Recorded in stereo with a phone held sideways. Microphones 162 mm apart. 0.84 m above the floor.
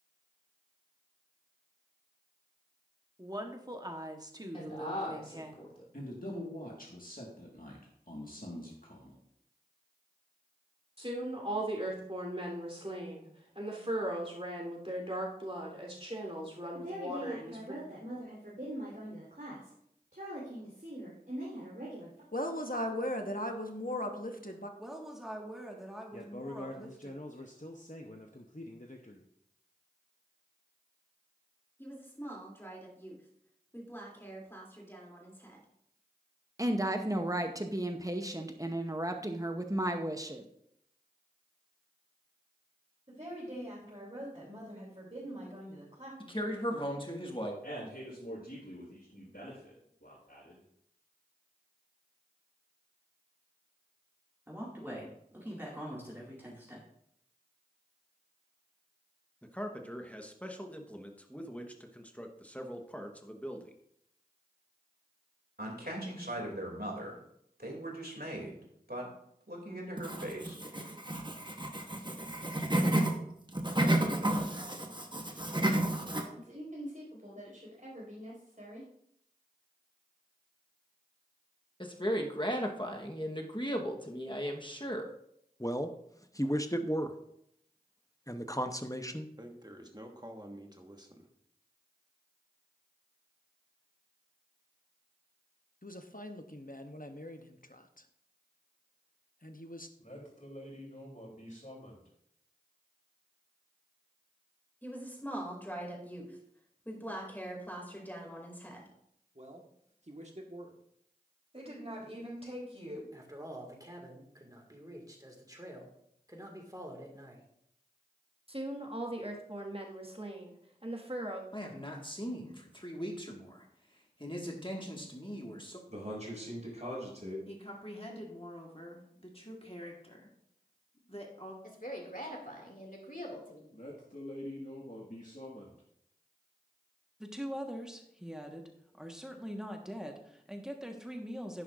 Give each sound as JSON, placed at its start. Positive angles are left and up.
{"t": 3.2, "sound": "a woman speaking", "side_deg": -25, "distance_m": 1.2}
{"t": 4.5, "sound": "a woman speaking", "side_deg": 35, "distance_m": 3.0}
{"t": 5.9, "sound": "a man speaking", "side_deg": 60, "distance_m": 1.7}
{"t": 11.0, "sound": "a woman speaking", "side_deg": -35, "distance_m": 3.0}
{"t": 16.7, "sound": "a woman speaking", "side_deg": -60, "distance_m": 3.5}
{"t": 22.3, "sound": "a woman speaking", "side_deg": 60, "distance_m": 1.2}
{"t": 24.8, "sound": "a woman speaking", "side_deg": -5, "distance_m": 1.6}
{"t": 26.1, "sound": "a man speaking", "side_deg": 50, "distance_m": 0.8}
{"t": 31.8, "sound": "a woman speaking", "side_deg": 15, "distance_m": 2.5}
{"t": 36.6, "sound": "a woman speaking", "side_deg": -20, "distance_m": 0.7}
{"t": 43.1, "sound": "a woman speaking", "side_deg": -35, "distance_m": 3.5}
{"t": 46.2, "sound": "a man speaking", "side_deg": 30, "distance_m": 1.6}
{"t": 47.6, "sound": "a man speaking", "side_deg": 75, "distance_m": 4.5}
{"t": 54.5, "sound": "a man speaking", "side_deg": -15, "distance_m": 2.0}
{"t": 59.4, "sound": "a man speaking", "side_deg": 10, "distance_m": 1.0}
{"t": 65.6, "sound": "a man speaking", "side_deg": -75, "distance_m": 2.5}
{"t": 70.0, "sound": "writing", "side_deg": -30, "distance_m": 1.1}
{"t": 76.3, "sound": "a woman speaking", "side_deg": -50, "distance_m": 5.0}
{"t": 81.8, "sound": "a woman speaking", "side_deg": 30, "distance_m": 1.0}
{"t": 85.6, "sound": "a man speaking", "side_deg": 20, "distance_m": 0.7}
{"t": 89.4, "sound": "a man speaking", "side_deg": -25, "distance_m": 1.3}
{"t": 95.8, "sound": "a man speaking", "side_deg": 60, "distance_m": 0.8}
{"t": 100.0, "sound": "a man speaking", "side_deg": 55, "distance_m": 3.5}
{"t": 104.8, "sound": "a woman speaking", "side_deg": 10, "distance_m": 2.5}
{"t": 109.3, "sound": "a man speaking", "side_deg": -45, "distance_m": 1.6}
{"t": 111.5, "sound": "a woman speaking", "side_deg": -40, "distance_m": 3.5}
{"t": 113.1, "sound": "a man speaking", "side_deg": -20, "distance_m": 2.0}
{"t": 118.5, "sound": "a woman speaking", "side_deg": -35, "distance_m": 1.6}
{"t": 121.5, "sound": "a man speaking", "side_deg": 30, "distance_m": 1.7}
{"t": 125.9, "sound": "a man speaking", "side_deg": -45, "distance_m": 5.5}
{"t": 127.5, "sound": "a woman speaking", "side_deg": 35, "distance_m": 1.5}
{"t": 131.6, "sound": "a woman speaking", "side_deg": 55, "distance_m": 2.5}
{"t": 133.7, "sound": "a man speaking", "side_deg": 50, "distance_m": 1.6}
{"t": 137.2, "sound": "a woman speaking", "side_deg": -5, "distance_m": 1.3}